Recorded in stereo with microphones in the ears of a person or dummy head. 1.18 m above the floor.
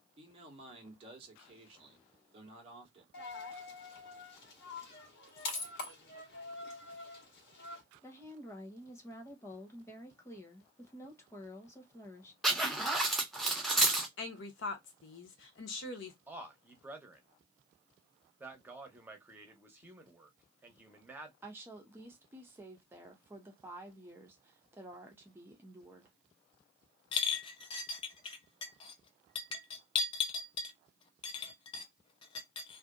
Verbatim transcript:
Female mine does occasionally, though not often. The handwriting is rather bold and very clear, with no twirls or flourishes. Angry thoughts these, and surely... Ah, ye brethren, that God whom I created was human work, and human mad... I shall at least be safe there for the five years that are to be endured.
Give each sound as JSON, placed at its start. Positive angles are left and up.
{"t": 0.2, "sound": "a man speaking", "side_deg": -30, "distance_m": 1.1}
{"t": 3.1, "sound": "a dropped coin", "side_deg": 65, "distance_m": 1.4}
{"t": 8.0, "sound": "a woman speaking", "side_deg": 15, "distance_m": 0.8}
{"t": 12.4, "sound": "a zipper", "side_deg": 5, "distance_m": 0.7}
{"t": 14.2, "sound": "a woman speaking", "side_deg": 70, "distance_m": 0.9}
{"t": 16.3, "sound": "a man speaking", "side_deg": -10, "distance_m": 0.8}
{"t": 21.4, "sound": "a woman speaking", "side_deg": -10, "distance_m": 0.7}
{"t": 27.1, "sound": "a clink", "side_deg": 30, "distance_m": 0.7}